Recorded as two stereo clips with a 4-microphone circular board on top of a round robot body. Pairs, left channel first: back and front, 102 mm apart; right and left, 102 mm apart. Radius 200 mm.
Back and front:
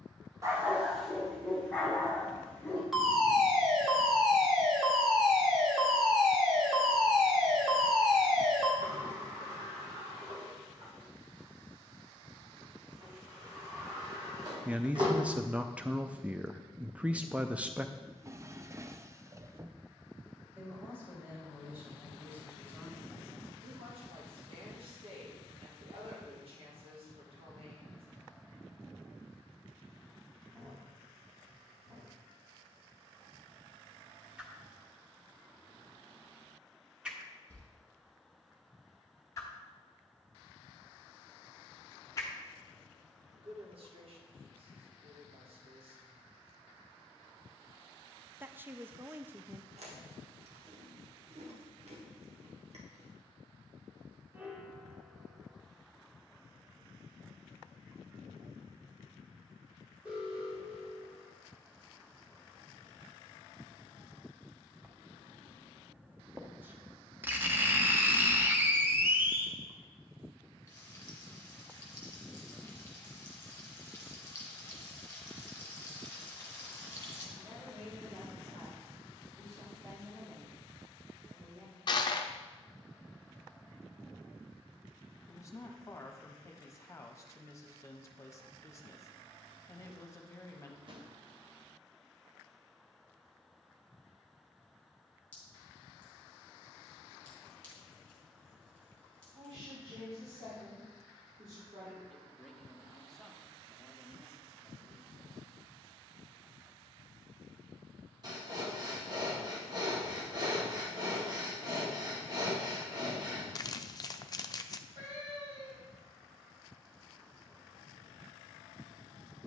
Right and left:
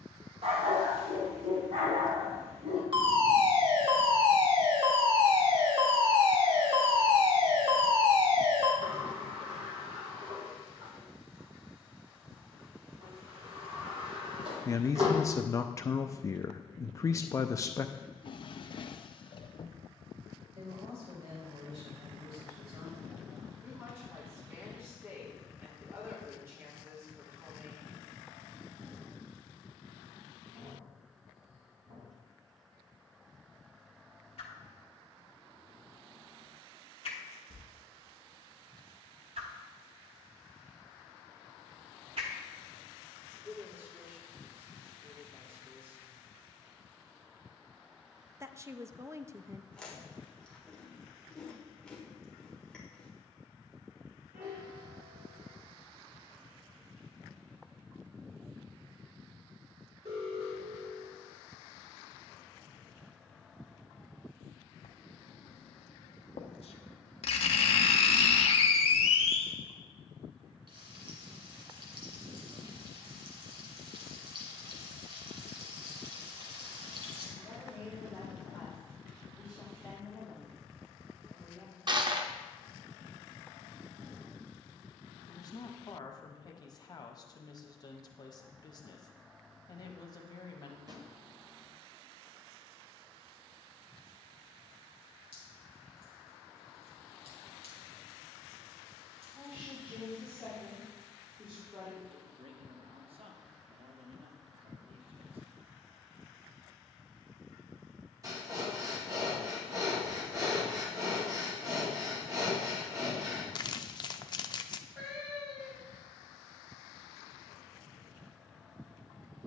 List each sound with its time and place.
0.4 s a dog barking: 60° left, 0.8 m; by 2.8 s 110° left, 3.5 m
2.9 s a fire alarm: 85° left, 2.5 m
8.8 s a sliding door: 50° left, 1.9 m
14.7 s a man speaking: 65° right, 0.6 m
18.1 s a drawer: 60° right, 0.5 m
20.6 s a woman speaking: 70° left, 3.5 m
23.6 s a woman speaking: 25° left, 2.5 m
30.5 s a crack: 60° left, 3 m
34.4 s a whoosh: 80° right, 1.3 m
37.5 s a door slam: 110° left, 4 m
39.4 s a whoosh: 120° left, 0.5 m
43.4 s a man speaking: 20° left, 2 m
48.4 s a woman speaking: 55° left, 0.6 m
49.7 s chewing: 5° right, 1.4 m
54.3 s a piano: 75° left, 1.4 m
60.0 s an alarm: 80° left, 4 m
64.8 s writing: 70° right, 0.9 m
70.7 s frying: 115° left, 2 m
77.4 s a woman speaking: 25° left, 3.5 m
81.9 s crushing: 135° left, 0.6 m
85.3 s a woman speaking: 125° right, 1.1 m
90.9 s a drawer: 40° left, 0.9 m
95.3 s dripping: 105° left, 3 m
99.3 s a woman speaking: 15° left, 3 m
102.1 s a man speaking: 95° left, 1.2 m
108.2 s breathing: 40° left, 2 m
113.5 s crumpling: 130° right, 0.6 m
114.9 s a cat meowing: 15° left, 3 m